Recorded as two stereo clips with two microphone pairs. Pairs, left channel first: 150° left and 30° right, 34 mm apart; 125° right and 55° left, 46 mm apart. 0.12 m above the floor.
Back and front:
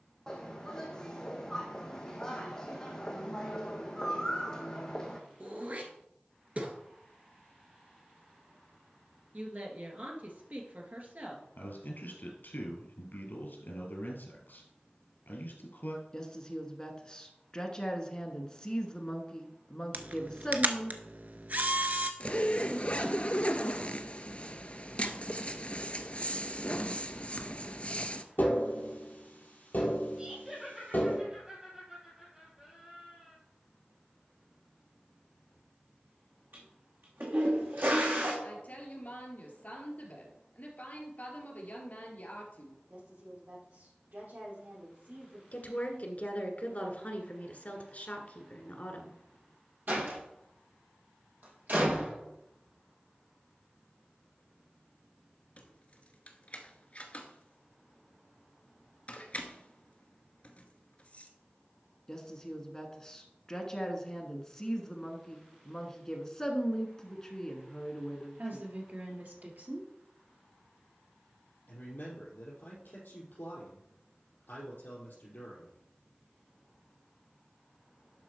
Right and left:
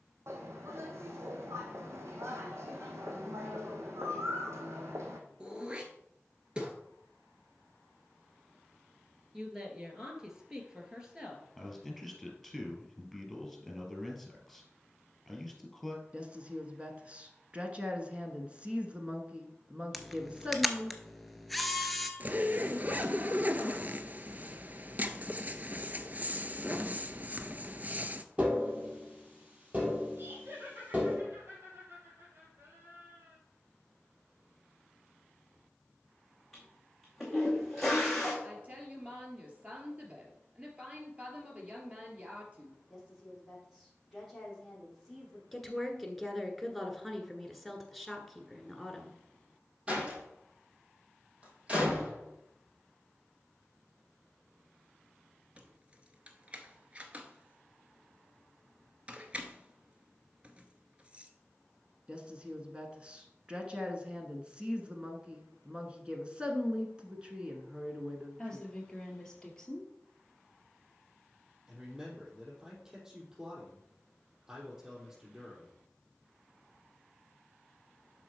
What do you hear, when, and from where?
0.3 s a bird: 75° left, 1.6 m
5.4 s throat clearing: 5° right, 1.5 m
9.3 s a woman speaking: 15° right, 2 m
11.6 s a man speaking: 145° left, 2 m
16.1 s a woman speaking: 90° left, 1.2 m
19.9 s a camera shutter: 35° right, 0.8 m
22.2 s a zipper: 105° left, 0.6 m
28.4 s tapping: 115° left, 2.5 m
30.2 s laughter: 40° left, 3 m
36.5 s a toilet flushing: 40° right, 2.5 m
38.4 s a woman speaking: 115° left, 2.5 m
42.9 s a woman speaking: 40° right, 5 m
45.5 s a woman speaking: 145° left, 1.4 m
49.9 s a door slam: 5° right, 3.5 m
55.6 s keys jangling: 115° left, 1.1 m
62.1 s a woman speaking: 85° left, 1.3 m
68.4 s a woman speaking: 50° right, 2 m
71.7 s a man speaking: 135° left, 5 m